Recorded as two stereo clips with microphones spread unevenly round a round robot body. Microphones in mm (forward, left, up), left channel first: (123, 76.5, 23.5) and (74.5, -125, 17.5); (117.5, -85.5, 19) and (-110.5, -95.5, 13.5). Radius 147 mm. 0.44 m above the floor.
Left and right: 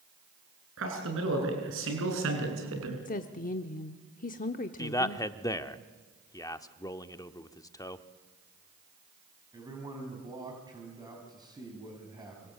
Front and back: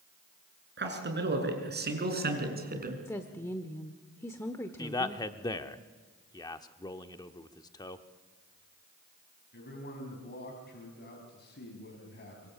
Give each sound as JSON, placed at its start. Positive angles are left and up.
{"t": 0.8, "sound": "a man speaking", "azimuth_deg": -140, "distance_m": 6.5}
{"t": 3.0, "sound": "a woman speaking", "azimuth_deg": 75, "distance_m": 0.9}
{"t": 4.8, "sound": "a man speaking", "azimuth_deg": 40, "distance_m": 0.9}
{"t": 9.5, "sound": "a man speaking", "azimuth_deg": -35, "distance_m": 4.5}